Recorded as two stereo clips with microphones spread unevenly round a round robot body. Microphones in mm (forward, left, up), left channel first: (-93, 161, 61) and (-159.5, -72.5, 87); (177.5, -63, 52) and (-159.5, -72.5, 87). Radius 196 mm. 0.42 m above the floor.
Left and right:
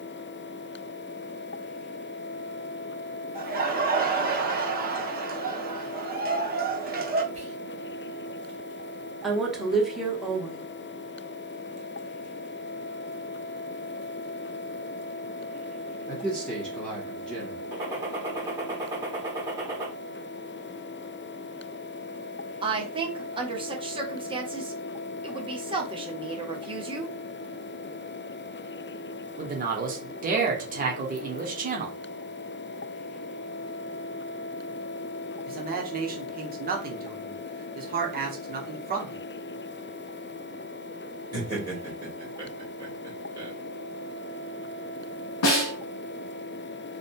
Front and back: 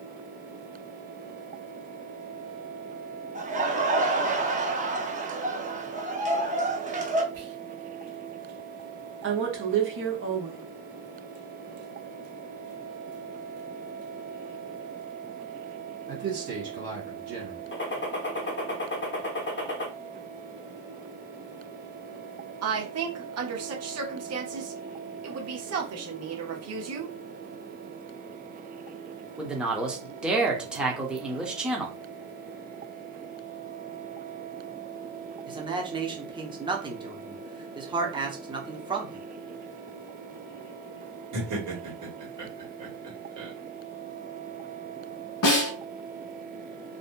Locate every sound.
3.4 s laughter: 120° right, 0.9 m
7.3 s whispering: 170° right, 1.6 m
9.2 s a woman speaking: 155° left, 1.0 m
16.1 s a man speaking: 150° left, 1.6 m
17.7 s a gunshot: 25° right, 0.9 m
22.6 s a woman speaking: 175° right, 1.0 m
29.4 s a man speaking: 80° right, 0.9 m
35.5 s a man speaking: 105° right, 0.8 m
41.3 s laughter: straight behind, 1.7 m
45.4 s a snare drum: 50° left, 0.5 m